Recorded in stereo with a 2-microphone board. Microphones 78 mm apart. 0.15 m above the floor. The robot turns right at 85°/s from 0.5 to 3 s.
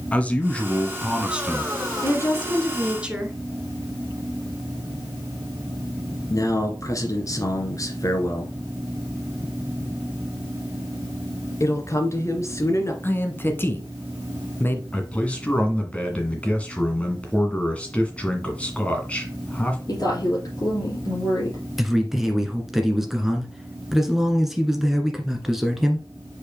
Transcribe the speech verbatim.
As usual, Coniston. The adjustment of nature. Now, precedent songs, farewell. It'll come to him soon enough. I am Teti. May I placed her on the bed in the guest room and poured her a stiff drink of scotch. Half he thought he looked gloomy and worried. Every day we hoped that he was gone, but as long as he was there we could not desert him.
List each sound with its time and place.
0.1 s a man speaking: 20° left (ahead or behind), 1.2 m; by 1.7 s 25° right (ahead or behind), 1.2 m
2.0 s a woman speaking: 115° left, 1.6 m; by 3.4 s 165° right, 1.6 m
6.3 s a man speaking: 45° left (ahead or behind), 1.7 m
11.6 s a woman speaking: 40° left (ahead or behind), 1.7 m
13.0 s a man speaking: 30° left (ahead or behind), 1.1 m
14.9 s a man speaking: 15° left (ahead or behind), 1.6 m
19.9 s a woman speaking: 50° left (ahead or behind), 3 m
21.8 s a man speaking: 5° right (ahead or behind), 1.6 m